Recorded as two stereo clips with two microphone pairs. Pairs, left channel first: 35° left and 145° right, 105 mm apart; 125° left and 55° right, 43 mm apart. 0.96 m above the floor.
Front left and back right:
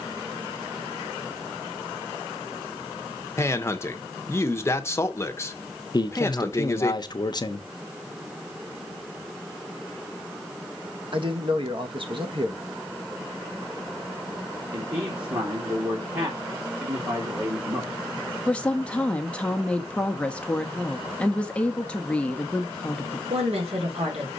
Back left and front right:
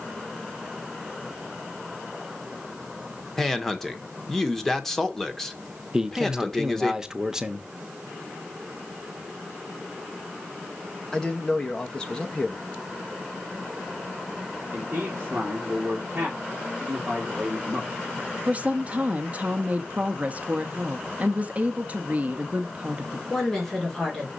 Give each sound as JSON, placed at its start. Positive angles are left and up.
{"t": 3.4, "sound": "a man speaking", "azimuth_deg": 55, "distance_m": 0.8}
{"t": 5.9, "sound": "a man speaking", "azimuth_deg": 15, "distance_m": 0.9}
{"t": 11.1, "sound": "a man speaking", "azimuth_deg": -165, "distance_m": 1.2}
{"t": 14.7, "sound": "a man speaking", "azimuth_deg": -110, "distance_m": 2.5}
{"t": 18.5, "sound": "a woman speaking", "azimuth_deg": -30, "distance_m": 0.8}
{"t": 23.3, "sound": "a woman speaking", "azimuth_deg": -155, "distance_m": 3.0}